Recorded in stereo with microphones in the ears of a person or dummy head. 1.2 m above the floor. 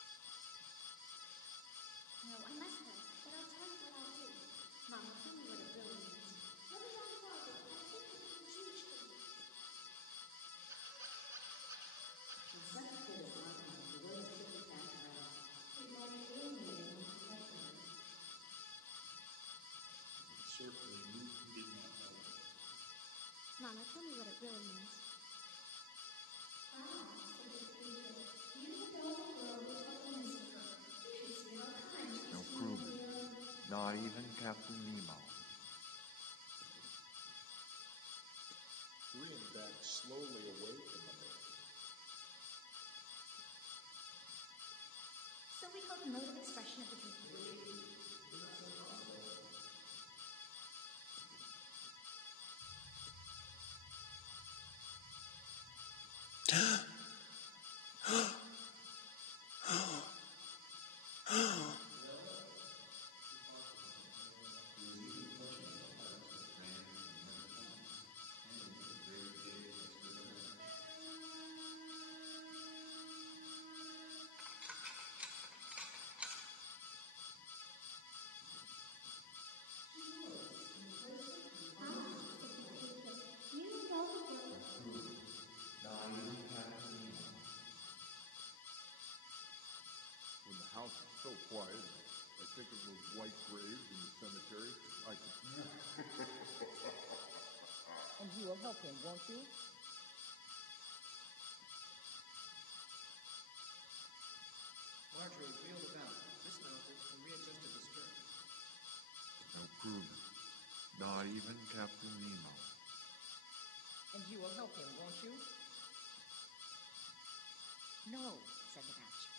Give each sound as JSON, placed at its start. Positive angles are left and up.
{"t": 2.2, "sound": "a woman speaking", "side_deg": 5, "distance_m": 3.0}
{"t": 4.9, "sound": "a woman speaking", "side_deg": 75, "distance_m": 3.0}
{"t": 6.7, "sound": "a woman speaking", "side_deg": 25, "distance_m": 5.0}
{"t": 10.7, "sound": "a squeak", "side_deg": -20, "distance_m": 4.0}
{"t": 12.5, "sound": "a woman speaking", "side_deg": 65, "distance_m": 3.0}
{"t": 15.8, "sound": "a woman speaking", "side_deg": 15, "distance_m": 8.0}
{"t": 20.5, "sound": "a man speaking", "side_deg": -65, "distance_m": 2.0}
{"t": 23.6, "sound": "a woman speaking", "side_deg": 5, "distance_m": 0.7}
{"t": 26.7, "sound": "a woman speaking", "side_deg": 55, "distance_m": 7.0}
{"t": 32.3, "sound": "a man speaking", "side_deg": 25, "distance_m": 0.8}
{"t": 39.1, "sound": "a man speaking", "side_deg": -25, "distance_m": 1.8}
{"t": 45.5, "sound": "a woman speaking", "side_deg": 5, "distance_m": 2.0}
{"t": 47.2, "sound": "a man speaking", "side_deg": 80, "distance_m": 5.5}
{"t": 52.6, "sound": "an explosion", "side_deg": 55, "distance_m": 9.5}
{"t": 56.5, "sound": "a gasp", "side_deg": 30, "distance_m": 0.6}
{"t": 62.0, "sound": "a man speaking", "side_deg": -80, "distance_m": 3.0}
{"t": 64.8, "sound": "a man speaking", "side_deg": -45, "distance_m": 9.0}
{"t": 70.6, "sound": "a flute", "side_deg": -60, "distance_m": 1.5}
{"t": 74.4, "sound": "a dropped coin", "side_deg": -10, "distance_m": 2.5}
{"t": 79.8, "sound": "a woman speaking", "side_deg": 20, "distance_m": 7.5}
{"t": 81.8, "sound": "a woman speaking", "side_deg": -55, "distance_m": 3.5}
{"t": 84.5, "sound": "a man speaking", "side_deg": 25, "distance_m": 6.0}
{"t": 90.5, "sound": "a man speaking", "side_deg": -15, "distance_m": 0.7}
{"t": 95.4, "sound": "laughter", "side_deg": 75, "distance_m": 2.0}
{"t": 98.2, "sound": "a woman speaking", "side_deg": -25, "distance_m": 0.5}
{"t": 105.1, "sound": "a man speaking", "side_deg": -50, "distance_m": 2.0}
{"t": 109.5, "sound": "a man speaking", "side_deg": -75, "distance_m": 0.6}
{"t": 114.1, "sound": "a woman speaking", "side_deg": 60, "distance_m": 1.2}
{"t": 118.0, "sound": "a woman speaking", "side_deg": -5, "distance_m": 0.5}